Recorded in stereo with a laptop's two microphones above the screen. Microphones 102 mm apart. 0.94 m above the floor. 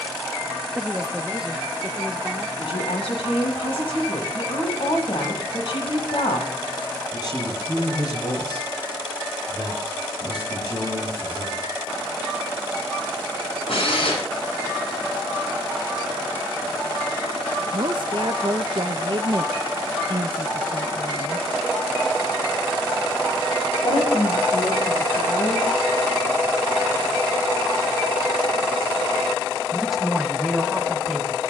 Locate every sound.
0.8 s a woman speaking: 5° right (ahead or behind), 0.6 m
2.6 s a woman speaking: 70° left (ahead or behind), 8 m
7.1 s a man speaking: 45° left (ahead or behind), 8.5 m
13.7 s a drill: 70° left (ahead or behind), 10 m
17.7 s a woman speaking: 55° right (ahead or behind), 0.5 m
23.8 s a woman speaking: 65° left (ahead or behind), 5.5 m
29.7 s a man speaking: centre (ahead or behind), 4 m